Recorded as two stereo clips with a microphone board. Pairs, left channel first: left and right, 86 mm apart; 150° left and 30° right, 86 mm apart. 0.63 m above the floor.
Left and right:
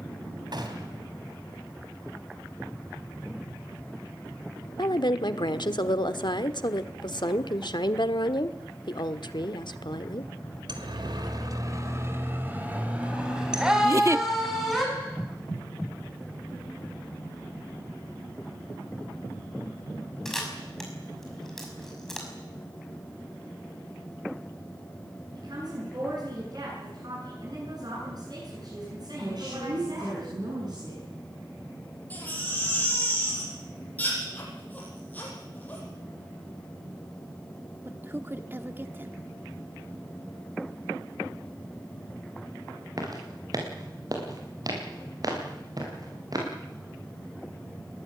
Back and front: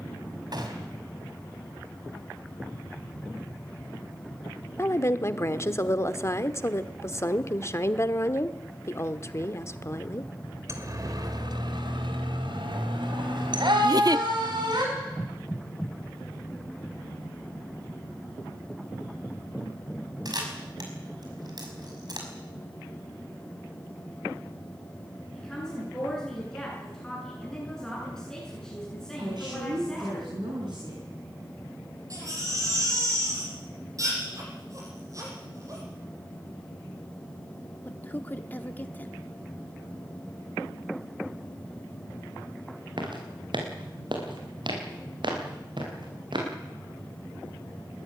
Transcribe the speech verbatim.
Well, I bent my branches a little aside so that the sun can shine better on you, the old tree asked politely. Who could ever get them?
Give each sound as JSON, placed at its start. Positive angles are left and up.
{"t": 0.5, "sound": "a gunshot", "azimuth_deg": -60, "distance_m": 3.5}
{"t": 4.8, "sound": "a woman speaking", "azimuth_deg": 100, "distance_m": 1.3}
{"t": 10.7, "sound": "a siren", "azimuth_deg": -80, "distance_m": 2.5}
{"t": 13.8, "sound": "a giggle", "azimuth_deg": -45, "distance_m": 0.6}
{"t": 20.2, "sound": "a camera shutter", "azimuth_deg": 5, "distance_m": 5.5}
{"t": 25.4, "sound": "a woman speaking", "azimuth_deg": -125, "distance_m": 9.0}
{"t": 29.2, "sound": "a woman speaking", "azimuth_deg": -55, "distance_m": 7.0}
{"t": 32.1, "sound": "a baby crying", "azimuth_deg": 20, "distance_m": 7.5}
{"t": 37.9, "sound": "a man speaking", "azimuth_deg": -145, "distance_m": 1.6}
{"t": 43.0, "sound": "footsteps", "azimuth_deg": -50, "distance_m": 6.0}